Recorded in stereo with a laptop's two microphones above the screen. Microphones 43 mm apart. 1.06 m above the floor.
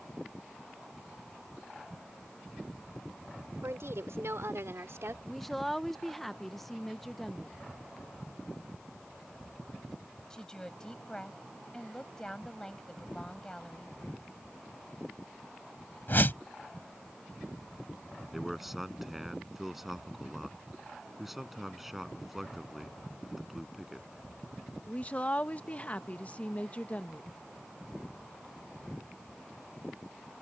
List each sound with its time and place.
3.6 s a woman speaking: 85° right; by 5.2 s 75° right (ahead or behind)
5.2 s a woman speaking: 5° left (ahead or behind)
10.3 s a woman speaking: 15° left (ahead or behind)
16.1 s a whoosh: 50° left (ahead or behind)
18.3 s a man speaking: 5° right (ahead or behind)
24.9 s a woman speaking: 35° left (ahead or behind)